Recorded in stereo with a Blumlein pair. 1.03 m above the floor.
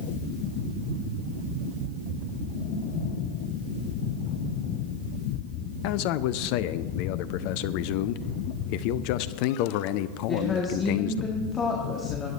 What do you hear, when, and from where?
5.8 s a man speaking: 45° left, 0.5 m
10.3 s a woman speaking: 20° left, 1.7 m